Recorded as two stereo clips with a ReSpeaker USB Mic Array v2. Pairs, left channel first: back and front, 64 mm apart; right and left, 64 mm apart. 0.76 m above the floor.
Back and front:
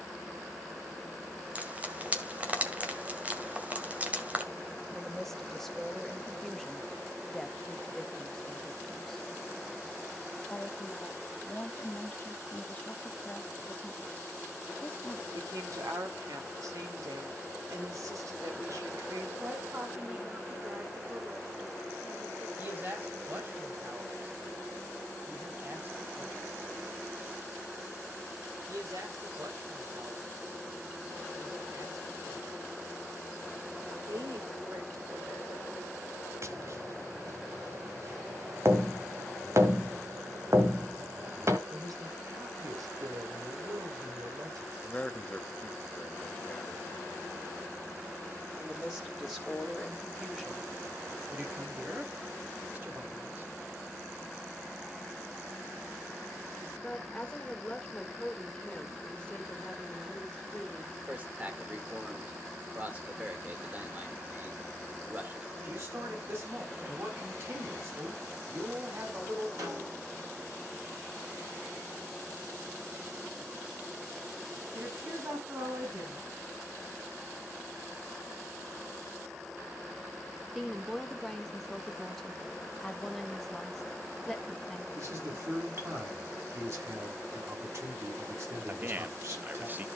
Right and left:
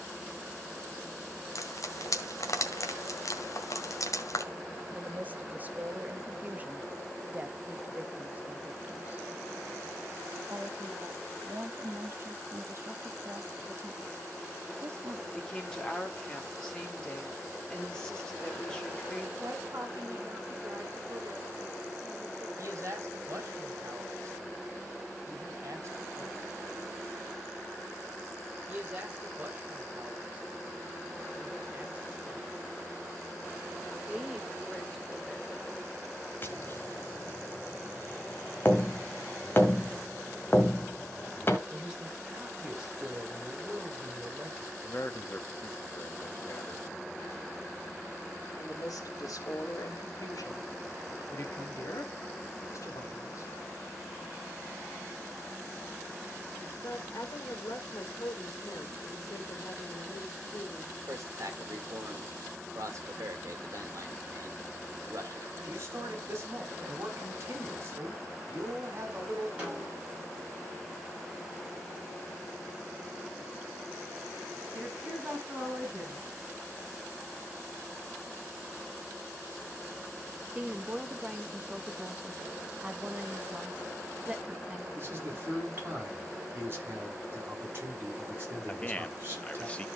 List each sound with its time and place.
1.6 s frying: 65° right, 1.6 m
4.9 s a woman speaking: 105° left, 0.6 m
10.5 s a woman speaking: 120° left, 1.7 m
15.3 s a woman speaking: 15° right, 2.5 m
19.4 s a woman speaking: 50° left, 3 m
22.6 s a man speaking: 50° left, 4 m
28.7 s a man speaking: 30° left, 2.5 m
33.9 s a woman speaking: 10° left, 2 m
36.4 s tapping: 35° right, 1.7 m
41.7 s a man speaking: 15° left, 3 m
44.8 s a man speaking: 115° right, 1.4 m
48.6 s a woman speaking: 80° right, 3 m
51.3 s a man speaking: 55° right, 3 m
56.8 s a woman speaking: 105° right, 2.5 m
61.1 s a man speaking: 65° left, 2.5 m
65.6 s a man speaking: 40° left, 4 m
69.6 s a snare drum: 25° left, 6 m
74.7 s a woman speaking: 20° left, 6 m
80.5 s a woman speaking: 100° left, 0.9 m
85.0 s a man speaking: 35° left, 5 m
88.7 s a man speaking: 35° right, 0.7 m